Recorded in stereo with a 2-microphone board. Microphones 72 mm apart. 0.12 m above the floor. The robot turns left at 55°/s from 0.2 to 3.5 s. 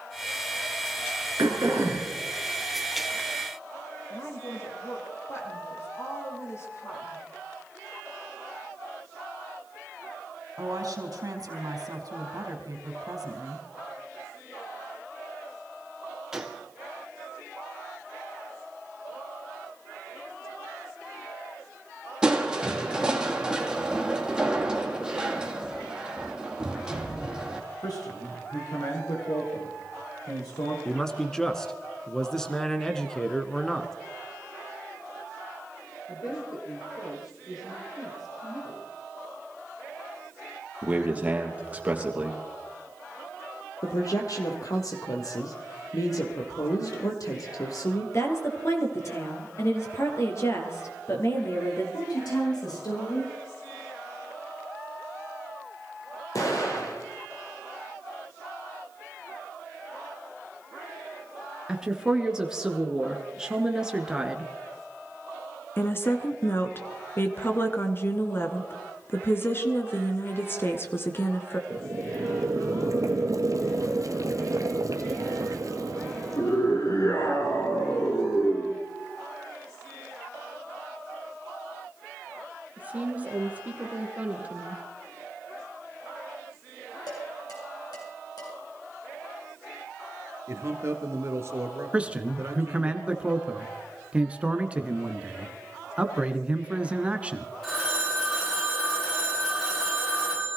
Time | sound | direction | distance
1.4 | throat clearing | 110° right | 6 m
4.1 | a woman speaking | 40° left (ahead or behind) | 4.5 m
10.6 | a woman speaking | 60° right (ahead or behind) | 4 m
16.3 | a gunshot | 5° right (ahead or behind) | 2.0 m
22.2 | crushing | 10° right (ahead or behind) | 2.5 m
27.8 | a man speaking | 70° left (ahead or behind) | 7 m
30.9 | a man speaking | 5° left (ahead or behind) | 1.1 m
36.1 | a woman speaking | 70° left (ahead or behind) | 5.5 m
40.8 | a man speaking | 25° right (ahead or behind) | 3 m
43.8 | a man speaking | 60° left (ahead or behind) | 3 m
48.1 | a woman speaking | 45° left (ahead or behind) | 3 m
51.9 | a woman speaking | 75° left (ahead or behind) | 8.5 m
56.4 | an explosion | 60° left (ahead or behind) | 3.5 m
61.7 | a woman speaking | 10° right (ahead or behind) | 1.7 m
65.8 | a woman speaking | 35° left (ahead or behind) | 1.5 m
71.7 | boiling | 60° right (ahead or behind) | 1.1 m
76.4 | a scream | 55° left (ahead or behind) | 3.5 m
82.8 | a woman speaking | 25° right (ahead or behind) | 3 m
87.1 | dishes clattering | 75° left (ahead or behind) | 5.5 m
90.5 | a man speaking | 45° right (ahead or behind) | 2 m
91.9 | a man speaking | 20° right (ahead or behind) | 1.2 m
97.6 | a phone ringing | 5° left (ahead or behind) | 7.5 m